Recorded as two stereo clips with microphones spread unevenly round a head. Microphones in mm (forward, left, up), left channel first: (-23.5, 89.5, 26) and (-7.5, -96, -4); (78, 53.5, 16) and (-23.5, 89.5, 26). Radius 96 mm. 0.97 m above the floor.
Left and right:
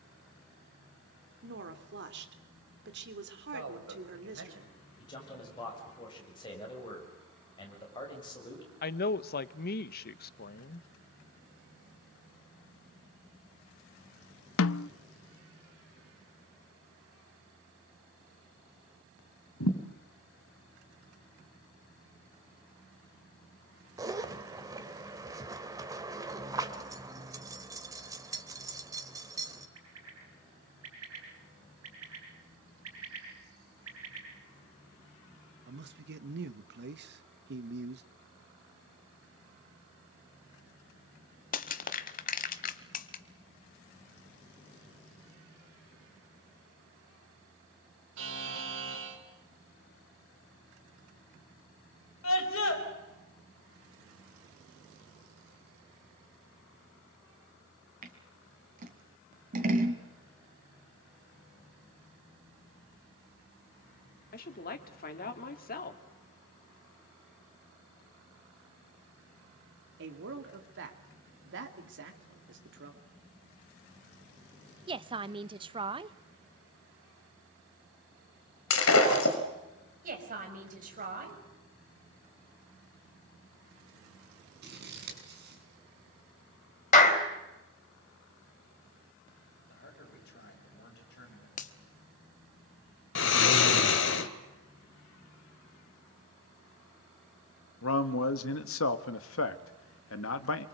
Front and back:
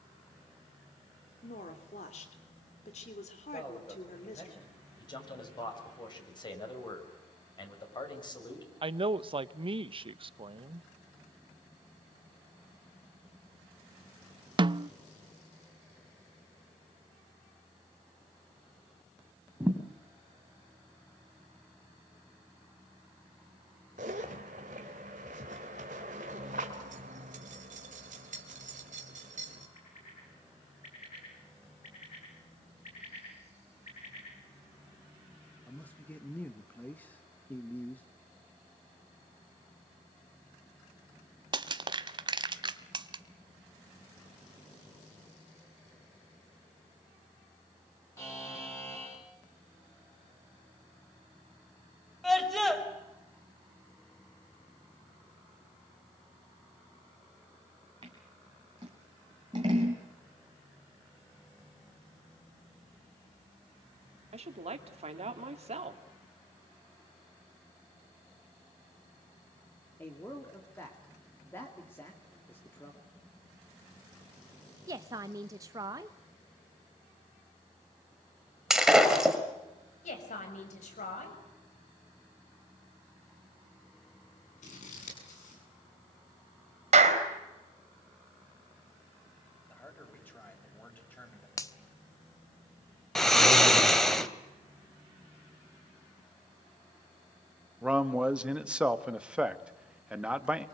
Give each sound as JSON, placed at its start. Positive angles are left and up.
{"t": 1.4, "sound": "a woman speaking", "azimuth_deg": -55, "distance_m": 3.0}
{"t": 3.5, "sound": "a man speaking", "azimuth_deg": -85, "distance_m": 6.5}
{"t": 5.0, "sound": "a man speaking", "azimuth_deg": 25, "distance_m": 6.5}
{"t": 8.8, "sound": "a man speaking", "azimuth_deg": 130, "distance_m": 1.0}
{"t": 14.6, "sound": "a snare drum", "azimuth_deg": 110, "distance_m": 0.6}
{"t": 19.6, "sound": "a thud", "azimuth_deg": 85, "distance_m": 4.5}
{"t": 24.0, "sound": "a zipper", "azimuth_deg": -160, "distance_m": 2.0}
{"t": 29.8, "sound": "a bird", "azimuth_deg": -75, "distance_m": 9.0}
{"t": 35.7, "sound": "a man speaking", "azimuth_deg": -95, "distance_m": 1.1}
{"t": 41.5, "sound": "crushing", "azimuth_deg": 125, "distance_m": 1.4}
{"t": 48.2, "sound": "a buzzer", "azimuth_deg": -95, "distance_m": 5.0}
{"t": 52.2, "sound": "a scream", "azimuth_deg": 70, "distance_m": 4.5}
{"t": 58.0, "sound": "scissors", "azimuth_deg": -130, "distance_m": 3.0}
{"t": 64.3, "sound": "a woman speaking", "azimuth_deg": 140, "distance_m": 2.5}
{"t": 70.0, "sound": "a man speaking", "azimuth_deg": -95, "distance_m": 2.5}
{"t": 74.9, "sound": "a woman speaking", "azimuth_deg": -135, "distance_m": 1.0}
{"t": 78.7, "sound": "breaking glass", "azimuth_deg": 75, "distance_m": 5.0}
{"t": 80.0, "sound": "a woman speaking", "azimuth_deg": -35, "distance_m": 6.0}
{"t": 84.6, "sound": "scissors", "azimuth_deg": -45, "distance_m": 7.0}
{"t": 86.9, "sound": "a clap", "azimuth_deg": 145, "distance_m": 4.0}
{"t": 89.7, "sound": "a man speaking", "azimuth_deg": 55, "distance_m": 7.0}
{"t": 91.6, "sound": "a finger snap", "azimuth_deg": 40, "distance_m": 1.7}
{"t": 93.2, "sound": "snoring", "azimuth_deg": 70, "distance_m": 2.0}
{"t": 97.8, "sound": "a man speaking", "azimuth_deg": 80, "distance_m": 1.7}